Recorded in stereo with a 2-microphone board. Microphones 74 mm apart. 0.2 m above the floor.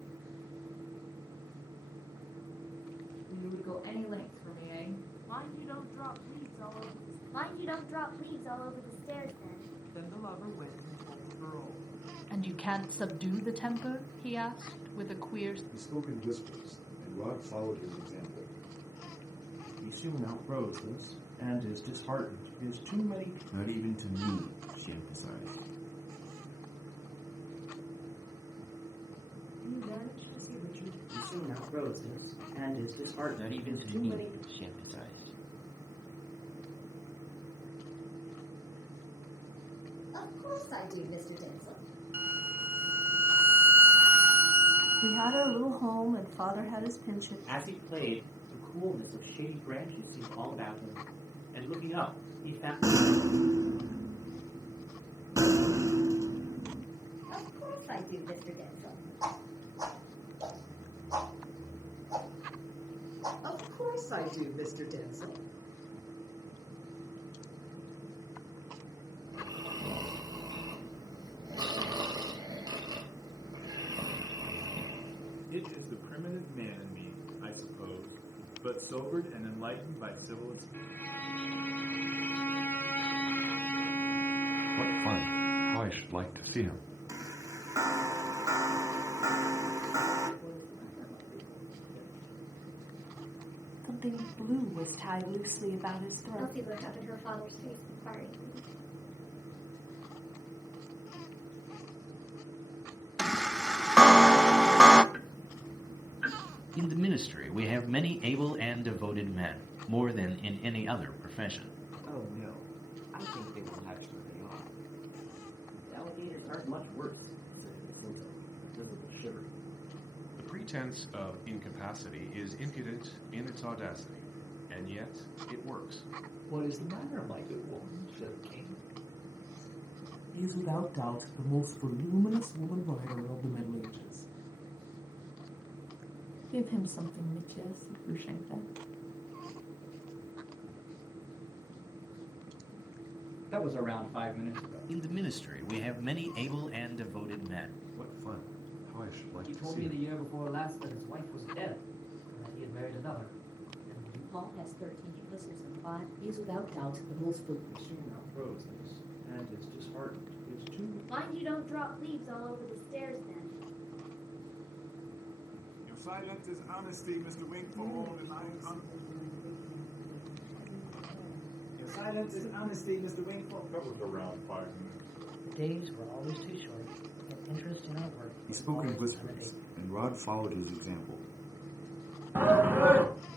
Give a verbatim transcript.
You would go any length for me, eh? Mind you don't drop leaves all over the stairs. Mind you don't drop leaves all over the stairs then. Then the lover went and told the girl. And you can't subdue the temper? He asked, with a queer... He spoke in whispers, and Rod followed his example. He soon outgrows this, and is disheartened. There's too many... Not even to me, she emphasized. You managed to see Richard. He soon outgrows this, and is disheartened. Not even to me, many... she emphasized. Of course I do, Mister Tinsel. We had our little home, and Father had his pension. As he played, the coolness of shady branches seemed all about him, and looking up, he found... Of course I do, Mister Tinsel. Of course I do, Mister Tinsel. It is the primitive man in me, I suppose, but sobered and enlightened by civilization. What fun! How I should like to see him. Something blue was tied loosely about his throat. Elsie looked up at her father's face inquiringly. In the ministry, we have many able and devoted men, more than in any other profession. Oh, no. I think they will actually be on. The alligators aren't much worse, said Jacinta, a visible shiver. The pretense of incapacity is impudent in its audacity, and yet it works. What is the matter, my good woman? said the king. He is without doubt the most voluminous woman writer of the Middle Ages. Give him something, Mitya, said Grushenka. That was around five minutes ago. In the ministry, we have many able and devoted men. What fun. How I should like he to see He told me him. the year before last that his wife was dead, and that he had married another. And Paul has thirteen epistles and five. He is without doubt the most soon outgrows this, and it's disheartened. It's too... Mind you don't drop leaves all over the stairs, then. Silence is honesty, Mister Wingfold, and I am... Your silence is honesty, Mister Wingfold. That was around five minutes. The days were always too short, but interest in our work... He spoke in whispers, and Rod followed his example.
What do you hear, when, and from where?
3.3 s a woman speaking: 60° left (ahead or behind), 2.5 m
5.3 s a woman speaking: 40° left (ahead or behind), 1.7 m
7.3 s a woman speaking: 35° left (ahead or behind), 1.7 m
9.9 s a woman speaking: 40° left (ahead or behind), 1.6 m
12.3 s a woman speaking: 15° left (ahead or behind), 1.0 m
15.7 s a man speaking: 10° right (ahead or behind), 4 m
19.8 s a woman speaking: 35° right (ahead or behind), 1.5 m
23.5 s a man speaking: 40° left (ahead or behind), 1.7 m
29.6 s a woman speaking: 15° left (ahead or behind), 7.5 m
31.1 s a woman speaking: 35° right (ahead or behind), 4 m
33.4 s a man speaking: 20° left (ahead or behind), 1.6 m
40.1 s a woman speaking: 70° left (ahead or behind), 4.5 m
42.1 s a violin: 30° right (ahead or behind), 0.8 m
45.0 s a woman speaking: 40° right (ahead or behind), 1.5 m
47.5 s a man speaking: 30° left (ahead or behind), 4 m
52.8 s a rattle: 50° right (ahead or behind), 0.6 m
57.3 s a woman speaking: 20° left (ahead or behind), 3.5 m
59.2 s a whoosh: 55° right (ahead or behind), 2.5 m
63.4 s a woman speaking: 50° right (ahead or behind), 2.5 m
69.2 s snoring: 65° right (ahead or behind), 1.9 m
75.5 s a man speaking: 30° right (ahead or behind), 2.5 m
80.7 s a violin: 25° left (ahead or behind), 1.4 m
84.8 s a man speaking: 20° right (ahead or behind), 1.0 m
87.1 s a chime: 50° right (ahead or behind), 1.5 m
90.4 s a man speaking: 25° left (ahead or behind), 6 m
93.8 s a woman speaking: 30° right (ahead or behind), 1.9 m
96.4 s a woman speaking: 15° left (ahead or behind), 4.5 m
103.2 s a chime: 10° right (ahead or behind), 0.5 m
105.1 s ticking: 15° right (ahead or behind), 0.8 m
106.8 s a man speaking: 15° right (ahead or behind), 1.3 m
112.1 s a man speaking: 20° right (ahead or behind), 2 m
115.8 s a man speaking: 25° left (ahead or behind), 7.5 m
120.4 s a man speaking: 10° left (ahead or behind), 1.2 m
126.5 s a man speaking: 15° right (ahead or behind), 5 m
130.3 s a woman speaking: 35° left (ahead or behind), 1.1 m
136.5 s a woman speaking: 25° left (ahead or behind), 1.2 m
143.5 s a man speaking: 10° right (ahead or behind), 4.5 m
144.9 s a man speaking: centre (ahead or behind), 1.0 m
148.0 s a man speaking: 50° right (ahead or behind), 2.5 m
149.4 s a man speaking: 20° left (ahead or behind), 9 m
154.3 s a woman speaking: 5° right (ahead or behind), 6.5 m
156.2 s a woman speaking: 15° right (ahead or behind), 3.5 m
157.7 s a woman speaking: 25° right (ahead or behind), 3.5 m
161.1 s a woman speaking: 5° left (ahead or behind), 5 m
165.9 s a man speaking: 40° right (ahead or behind), 1.4 m
167.7 s a woman speaking: 50° left (ahead or behind), 5.5 m
171.8 s a man speaking: 45° left (ahead or behind), 4.5 m
173.7 s a man speaking: 25° left (ahead or behind), 8 m
175.4 s a man speaking: 20° left (ahead or behind), 1.4 m
178.5 s a man speaking: 35° right (ahead or behind), 1.6 m
182.3 s a shout: 30° right (ahead or behind), 2.5 m